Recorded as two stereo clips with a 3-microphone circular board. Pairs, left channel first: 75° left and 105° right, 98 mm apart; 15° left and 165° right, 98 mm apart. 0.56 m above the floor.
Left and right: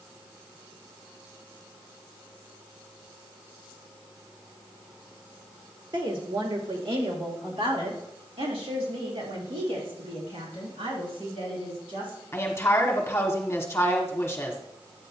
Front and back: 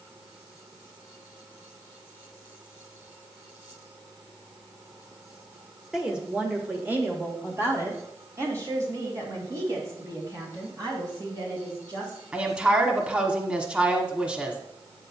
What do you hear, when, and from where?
5.9 s a woman speaking: 80° right, 1.5 m; by 12.2 s 120° right, 5.5 m
12.3 s a woman speaking: 125° left, 1.3 m